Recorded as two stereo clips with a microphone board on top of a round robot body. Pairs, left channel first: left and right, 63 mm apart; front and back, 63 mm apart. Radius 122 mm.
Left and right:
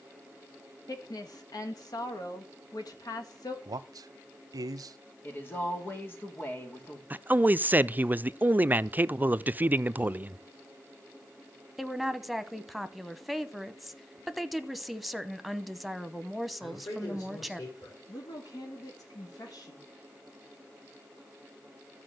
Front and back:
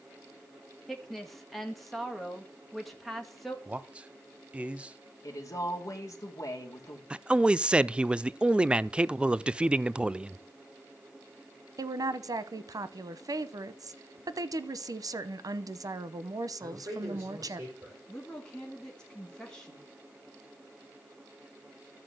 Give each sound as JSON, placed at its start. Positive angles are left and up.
{"t": 0.9, "sound": "a woman speaking", "azimuth_deg": 85, "distance_m": 1.9}
{"t": 3.6, "sound": "a man speaking", "azimuth_deg": -110, "distance_m": 0.6}
{"t": 5.2, "sound": "a woman speaking", "azimuth_deg": 35, "distance_m": 2.5}
{"t": 7.1, "sound": "a man speaking", "azimuth_deg": -120, "distance_m": 0.6}
{"t": 11.8, "sound": "a woman speaking", "azimuth_deg": 180, "distance_m": 1.0}
{"t": 16.6, "sound": "a man speaking", "azimuth_deg": 120, "distance_m": 4.5}
{"t": 18.1, "sound": "a woman speaking", "azimuth_deg": 80, "distance_m": 2.5}